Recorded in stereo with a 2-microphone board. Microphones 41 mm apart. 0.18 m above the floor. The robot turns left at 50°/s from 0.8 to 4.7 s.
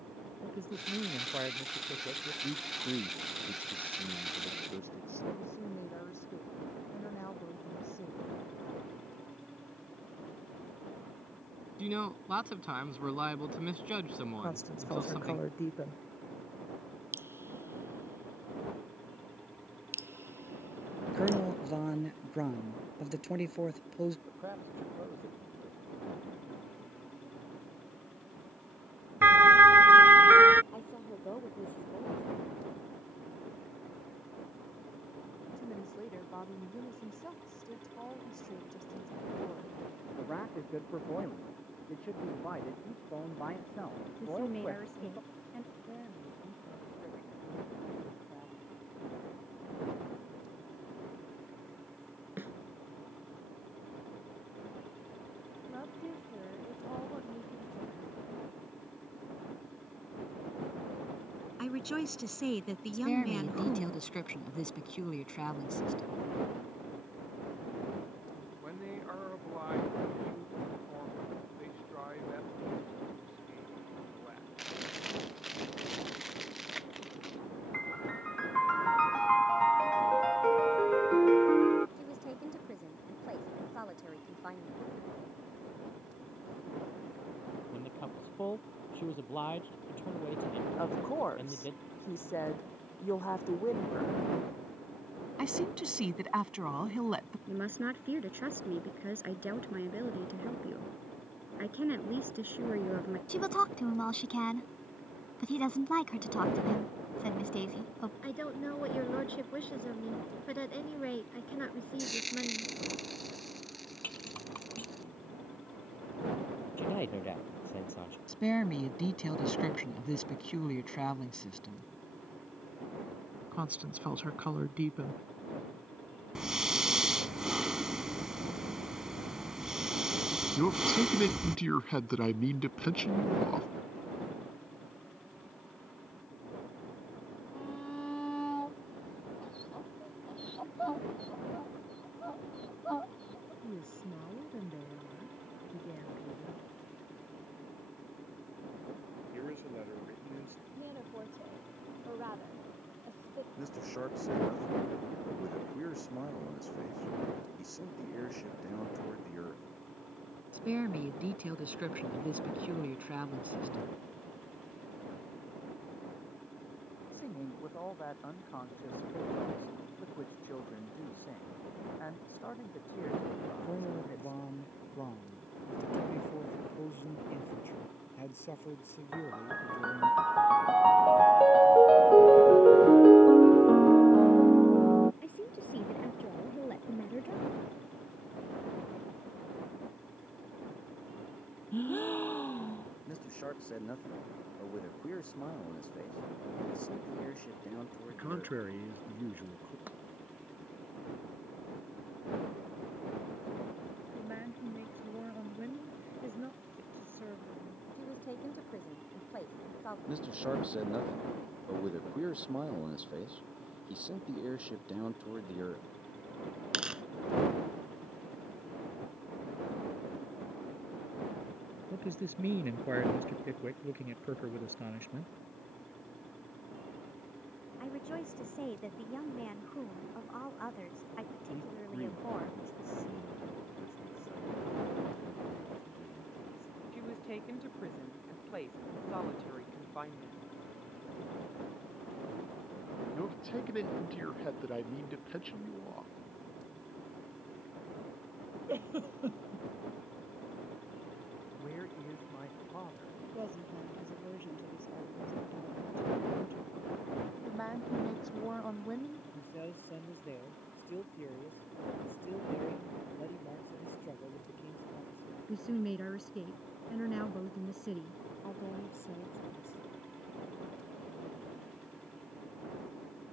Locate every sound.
0.4 s a man speaking: 60° right; by 2.3 s 140° right
2.4 s a man speaking: 20° left; by 5.3 s 90° right
5.4 s a woman speaking: 80° left
11.8 s a man speaking: 30° right (ahead or behind)
14.4 s a woman speaking: 75° left (ahead or behind)
17.1 s dripping: 75° right (ahead or behind)
21.1 s a man speaking: 10° right (ahead or behind)
24.3 s a man speaking: 70° right (ahead or behind)
29.2 s a siren: 60° right (ahead or behind); by 30.6 s 50° right (ahead or behind)
30.7 s a woman speaking: 45° left (ahead or behind)
35.6 s a woman speaking: 15° left (ahead or behind)
40.2 s a man speaking: 25° left (ahead or behind)
44.2 s a woman speaking: 10° left (ahead or behind)
45.7 s a woman speaking: 10° right (ahead or behind)
52.4 s a snare drum: 60° right (ahead or behind)
55.7 s a woman speaking: 10° right (ahead or behind)
61.6 s a woman speaking: 5° left (ahead or behind)
62.9 s a woman speaking: 20° left (ahead or behind)
68.6 s a man speaking: 30° right (ahead or behind)
74.6 s chewing: 5° right (ahead or behind)
77.7 s a piano: 15° left (ahead or behind)
82.0 s a woman speaking: 15° right (ahead or behind)
87.7 s a man speaking: 45° left (ahead or behind)
90.8 s a woman speaking: 60° left (ahead or behind)
95.4 s a woman speaking: 25° right (ahead or behind)
97.5 s a woman speaking: 55° right (ahead or behind)
103.3 s a woman speaking: 30° left (ahead or behind)
108.2 s a woman speaking: 35° left (ahead or behind)
112.0 s frying: 5° left (ahead or behind)
114.0 s a rattle: 45° left (ahead or behind)
116.8 s a man speaking: 60° left (ahead or behind)
118.3 s a woman speaking: 20° left (ahead or behind)
123.5 s a woman speaking: 35° right (ahead or behind)
126.3 s breathing: 15° right (ahead or behind)
130.6 s a man speaking: 20° left (ahead or behind)
137.6 s a shout: 25° left (ahead or behind)
143.6 s a woman speaking: 20° left (ahead or behind)
149.3 s a man speaking: 60° right (ahead or behind)
150.7 s a woman speaking: 70° right (ahead or behind)
153.6 s a man speaking: centre (ahead or behind)
160.5 s a woman speaking: 35° right (ahead or behind)
167.1 s a man speaking: 45° left (ahead or behind)
173.6 s a man speaking: 65° left (ahead or behind)
179.1 s a piano: 20° right (ahead or behind)
185.2 s a woman speaking: 40° left (ahead or behind)
191.7 s a gasp: 50° left (ahead or behind)
193.1 s a man speaking: 30° left (ahead or behind)
198.1 s a man speaking: 50° right (ahead or behind)
199.9 s chopping: 45° right (ahead or behind)
204.2 s a woman speaking: 60° right (ahead or behind)
207.9 s a woman speaking: 40° left (ahead or behind)
210.1 s a man speaking: 30° right (ahead or behind)
216.7 s tearing paper: 20° right (ahead or behind)
221.9 s a man speaking: 60° right (ahead or behind)
227.8 s a woman speaking: 25° left (ahead or behind)
231.5 s a man speaking: 75° left (ahead or behind)
236.9 s a woman speaking: 5° left (ahead or behind)
243.1 s a man speaking: 15° left (ahead or behind)
248.7 s a giggle: 70° right (ahead or behind)
251.6 s a man speaking: 45° left (ahead or behind)
253.2 s a woman speaking: 65° right (ahead or behind)
257.4 s a woman speaking: 5° left (ahead or behind)
259.3 s a man speaking: 55° left (ahead or behind)
265.5 s a woman speaking: 10° right (ahead or behind)
268.4 s a woman speaking: 80° left